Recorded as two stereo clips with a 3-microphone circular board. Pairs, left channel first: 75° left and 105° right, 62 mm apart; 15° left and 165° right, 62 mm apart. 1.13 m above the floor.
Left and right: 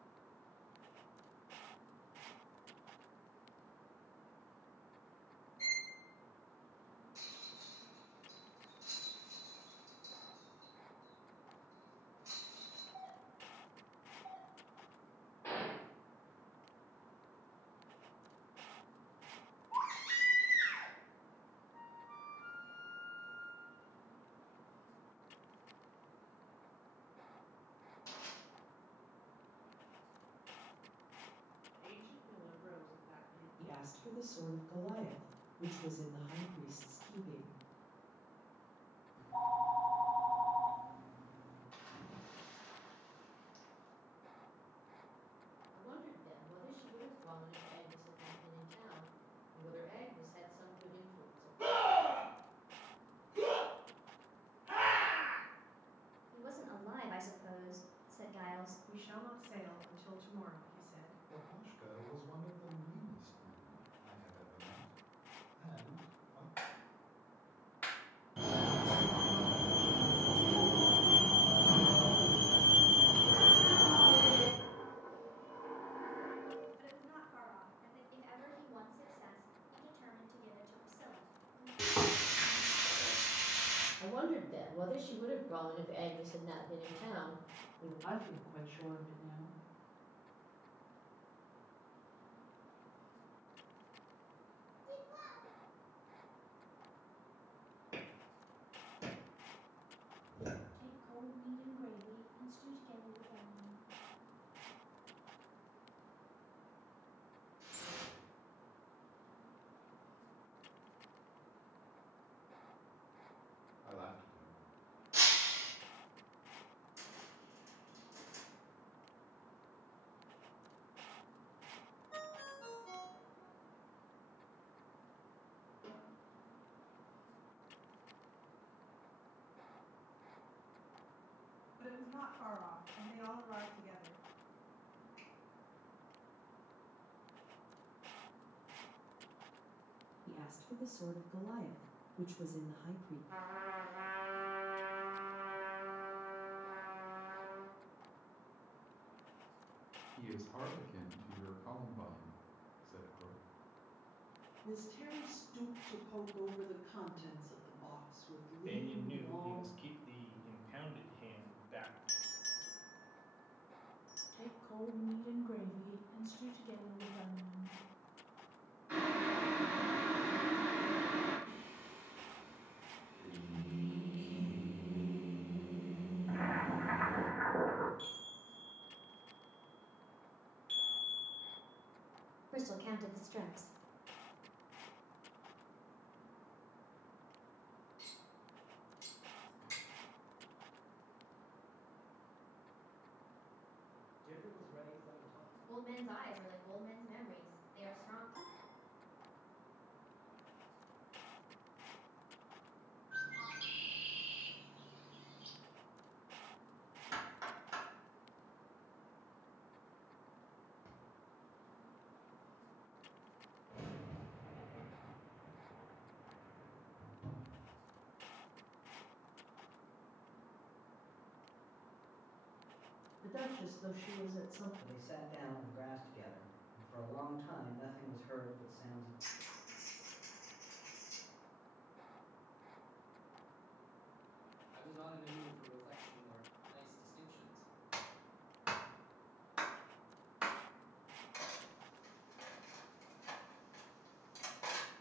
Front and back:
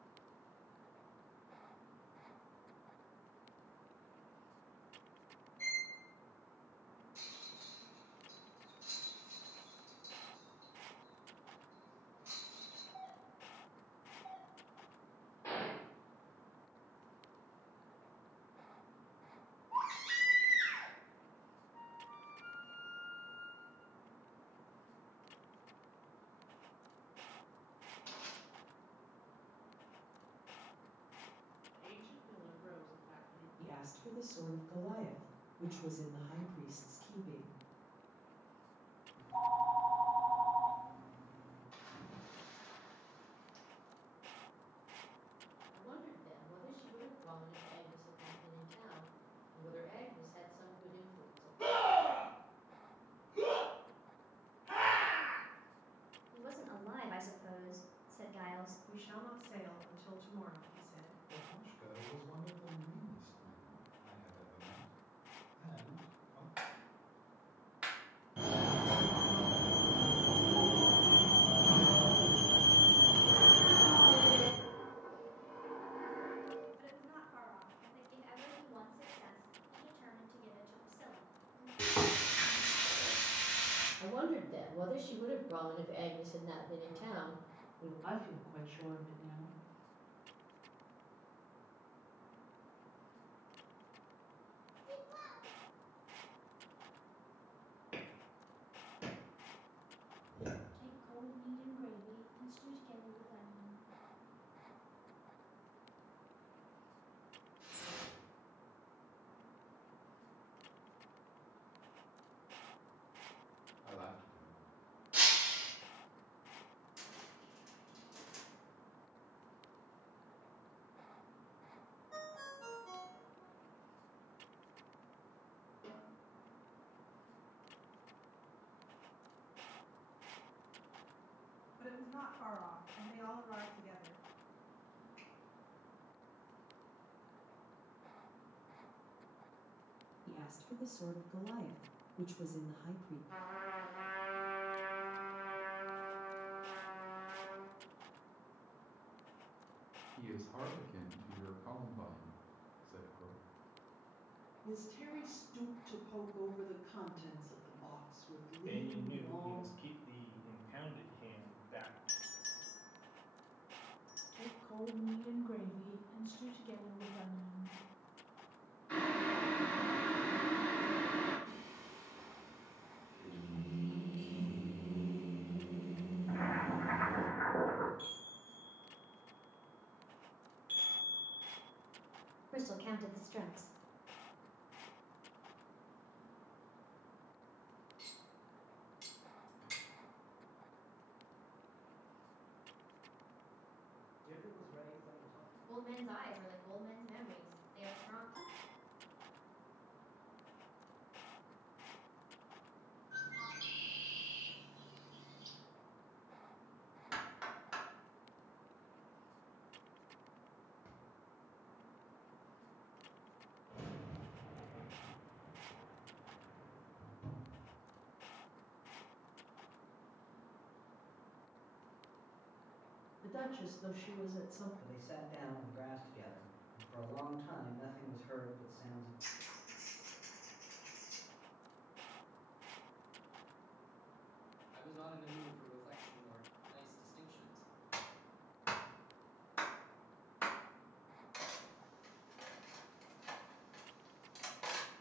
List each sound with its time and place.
5.6 s a violin: 65° left, 1.0 m
7.2 s a rattle: 120° right, 0.9 m
12.9 s a doorbell: 80° right, 1.3 m
15.4 s a gunshot: 40° left, 1.3 m
19.7 s a baby crying: 115° left, 1.1 m
21.7 s a flute: 10° right, 0.8 m
28.1 s crushing: 70° left, 1.6 m
31.7 s a woman speaking: 75° right, 1.4 m
33.6 s a woman speaking: 160° left, 0.7 m
39.1 s a phone ringing: 70° left, 0.9 m
41.7 s a splash: 55° left, 0.7 m
45.7 s a woman speaking: 45° right, 1.1 m
51.6 s a scream: 50° right, 1.7 m
56.3 s a woman speaking: 125° right, 0.6 m
58.9 s a woman speaking: 35° right, 0.7 m
61.3 s a man speaking: 40° right, 1.5 m
66.6 s a clap: 125° left, 1.3 m
68.4 s a fire alarm: 175° right, 0.9 m
74.6 s a dropped coin: 105° left, 1.1 m
76.8 s a woman speaking: 170° left, 0.6 m
78.1 s a woman speaking: 110° right, 0.7 m
81.8 s frying: 20° right, 0.9 m
84.0 s a woman speaking: 165° left, 0.5 m
88.0 s a woman speaking: 125° left, 1.2 m
94.9 s a child speaking: 80° right, 0.8 m
97.9 s a clap: 105° right, 1.1 m
100.7 s a woman speaking: 75° right, 1.2 m
107.6 s dripping: 105° right, 1.0 m
113.8 s a man speaking: 35° right, 1.6 m
115.1 s breaking glass: 110° right, 0.7 m
117.0 s a cupboard door: 90° right, 0.7 m
122.1 s a ringtone: 125° left, 0.6 m
125.8 s a snare drum: 45° right, 1.4 m
131.8 s a woman speaking: 40° right, 1.7 m
135.2 s a finger snap: 60° left, 1.4 m
140.2 s a woman speaking: 65° right, 1.5 m
143.3 s a trumpet: 60° right, 0.6 m
150.2 s a man speaking: 140° left, 0.6 m
154.6 s a woman speaking: 40° left, 1.4 m
158.7 s a man speaking: 20° right, 0.7 m
162.1 s a doorbell: 135° left, 1.0 m
164.3 s a woman speaking: 65° left, 0.6 m
168.9 s boiling: 55° right, 1.6 m
171.5 s singing: 155° right, 0.6 m
176.3 s boiling: 10° right, 0.7 m
178.0 s a chime: 145° left, 0.9 m
182.5 s a woman speaking: 120° right, 0.6 m
188.0 s cutlery clinking: 100° left, 1.4 m
194.2 s a man speaking: 25° right, 1.2 m
195.7 s a woman speaking: 120° left, 1.3 m
198.3 s a piano: 60° right, 1.5 m
203.1 s a bird: 165° right, 0.5 m
207.1 s knocking: 90° right, 1.0 m
210.8 s a drawer: 125° right, 0.5 m
213.7 s a crack: 40° left, 1.3 m
217.2 s a cupboard door: 40° right, 1.8 m
223.2 s a woman speaking: 65° right, 1.2 m
224.8 s a man speaking: 65° left, 1.6 m
229.2 s scissors: 65° left, 1.6 m
234.7 s a man speaking: 70° right, 1.5 m
237.9 s a clap: 35° right, 1.5 m
241.3 s cutlery clinking: 95° left, 0.8 m